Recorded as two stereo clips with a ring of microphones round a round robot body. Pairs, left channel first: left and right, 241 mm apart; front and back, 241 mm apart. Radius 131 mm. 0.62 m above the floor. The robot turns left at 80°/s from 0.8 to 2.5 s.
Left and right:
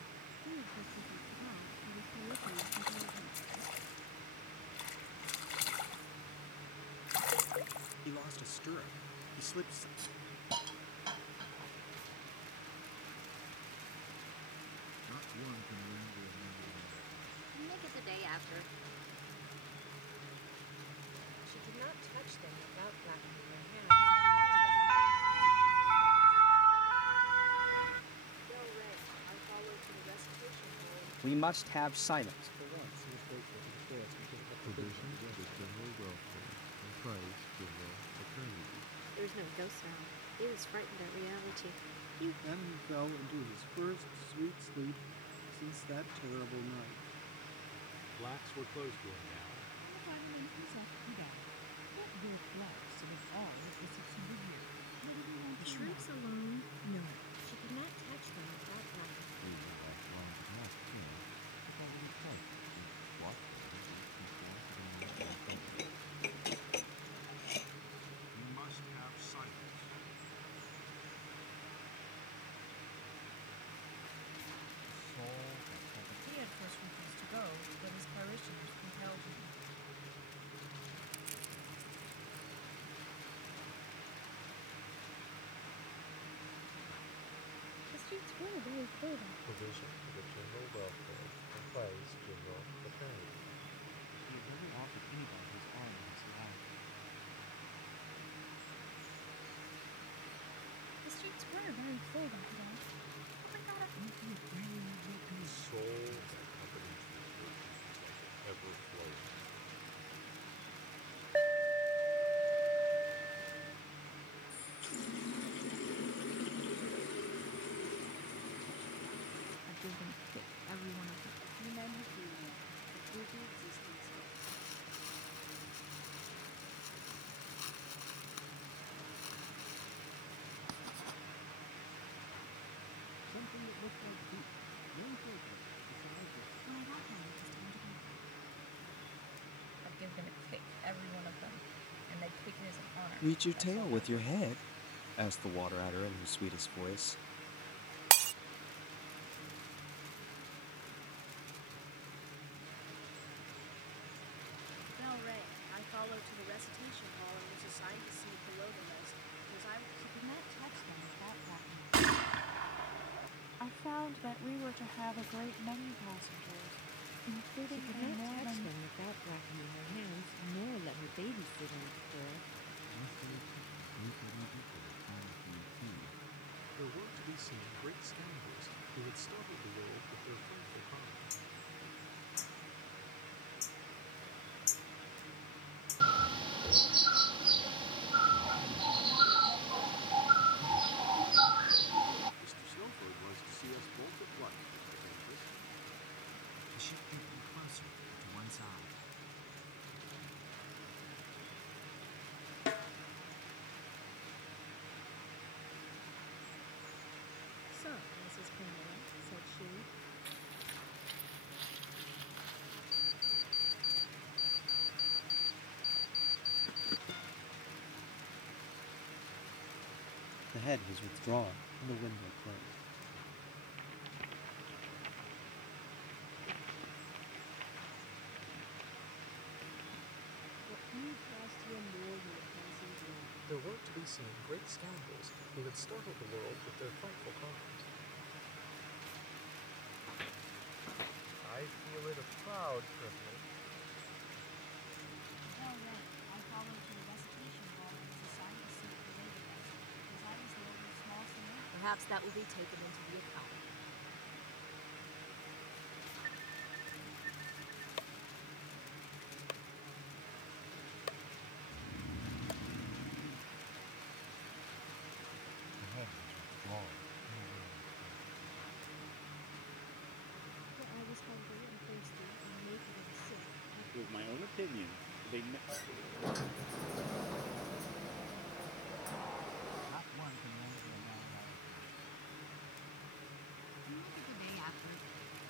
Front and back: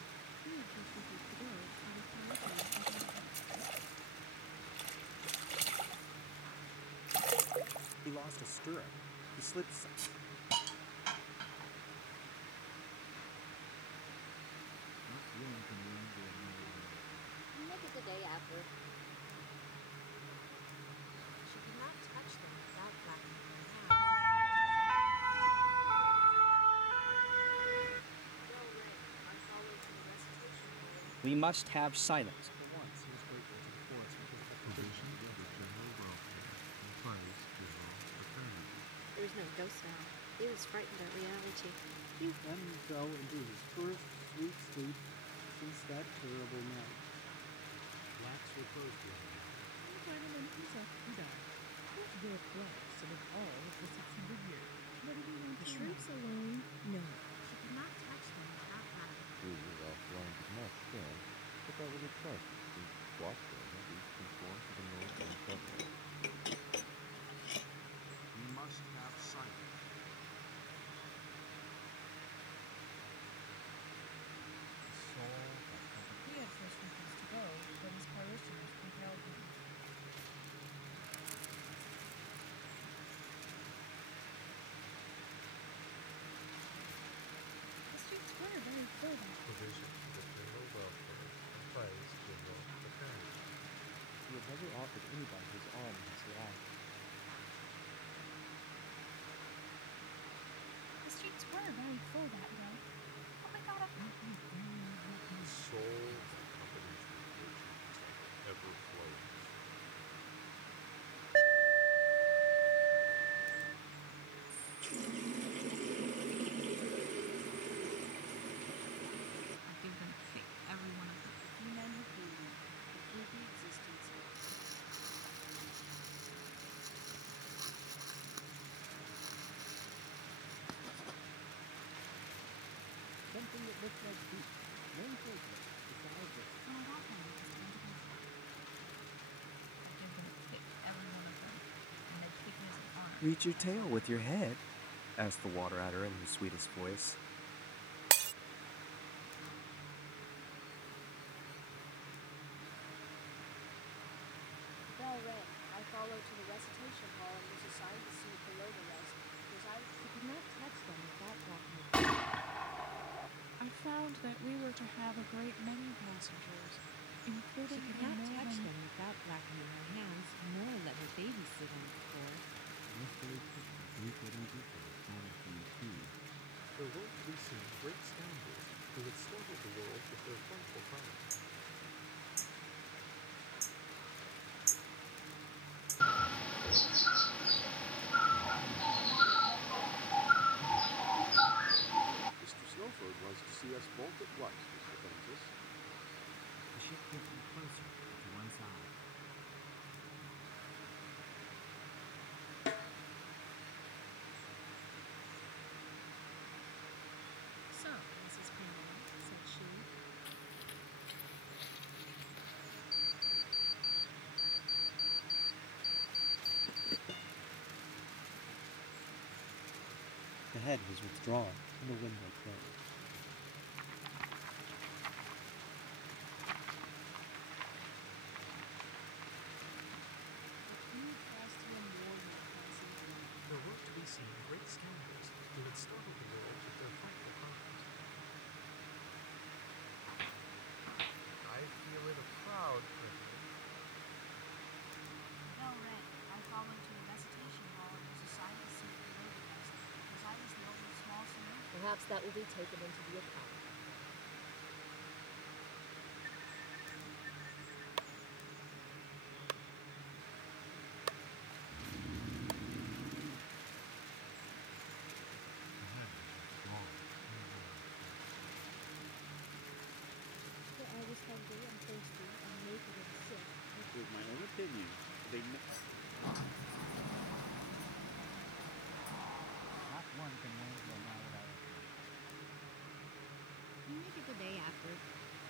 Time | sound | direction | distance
0.5 | a woman speaking | 45° right | ?
2.3 | a splash | 135° left | ?
8.1 | a man speaking | 80° left | ?
10.0 | a hiss | 165° right | ?
15.1 | a man speaking | 55° right | ?
17.5 | a woman speaking | 70° right | ?
21.5 | a woman speaking | 40° right | ?
23.9 | a siren | 75° right | ?
28.4 | a woman speaking | 40° right | ?
31.2 | a man speaking | 145° left | ?
32.6 | a man speaking | 145° right | ?
34.7 | a man speaking | 165° right | ?
39.2 | a woman speaking | 135° right | ?
42.4 | a man speaking | 65° right | ?
48.2 | a man speaking | 5° left | ?
49.8 | a woman speaking | 125° right | ?
55.6 | a woman speaking | 55° left | ?
57.4 | a woman speaking | 25° left | ?
59.4 | a man speaking | 105° left | ?
65.0 | dishes clattering | 40° left | ?
68.3 | a man speaking | 75° left | ?
74.9 | a man speaking | 155° left | ?
76.3 | a woman speaking | 55° right | ?
81.1 | crushing | 125° right | ?
87.9 | a woman speaking | 160° right | ?
89.5 | a man speaking | 30° left | ?
94.3 | a man speaking | 75° left | ?
101.0 | a woman speaking | 145° right | ?
104.0 | a man speaking | 35° right | ?
105.4 | a man speaking | 140° right | ?
111.3 | an alarm | 170° right | ?
114.5 | a running tap | 125° left | ?
119.7 | a woman speaking | 170° left | ?
121.4 | a woman speaking | 165° left | ?
124.3 | crumpling | 105° left | ?
130.7 | writing | 90° right | ?
133.3 | a man speaking | 135° left | ?
136.7 | a woman speaking | 140° right | ?
139.8 | a woman speaking | 40° right | ?
143.2 | a man speaking | 70° left | ?
148.1 | breaking glass | 125° right | ?
154.9 | a woman speaking | 70° right | ?
159.9 | a woman speaking | 100° right | ?
161.9 | a gunshot | 85° right | ?
163.6 | a woman speaking | 170° left | ?
167.7 | a woman speaking | 155° left | ?
172.9 | a man speaking | 85° left | ?
176.8 | a man speaking | 100° right | ?
181.3 | hammering | 130° left | ?
186.0 | a bird | 75° right | ?
192.4 | a man speaking | 110° left | ?
196.8 | a man speaking | 95° right | ?
202.7 | a snare drum | 45° left | ?
207.7 | a woman speaking | 170° left | ?
210.2 | footsteps | 45° right | ?
212.9 | an alarm clock | 55° left | ?
217.1 | a guitar | 60° left | ?
220.5 | a man speaking | 45° left | ?
223.8 | a rattle | 155° right | ?
230.7 | a woman speaking | 165° right | ?
233.5 | a man speaking | 20° right | ?
240.1 | footsteps | 175° right | ?
241.4 | a man speaking | straight behind | ?
245.5 | a woman speaking | 160° left | ?
251.7 | a woman speaking | 110° right | ?
256.2 | an alarm | 100° right | ?
258.0 | chopping | 150° left | ?
261.7 | snoring | 115° left | ?
265.8 | a man speaking | 30° right | ?
270.8 | a woman speaking | 55° left | ?
273.9 | a man speaking | 45° right | ?
275.7 | a sliding door | straight ahead | ?
279.9 | a man speaking | 95° right | ?
283.9 | a woman speaking | 120° left | ?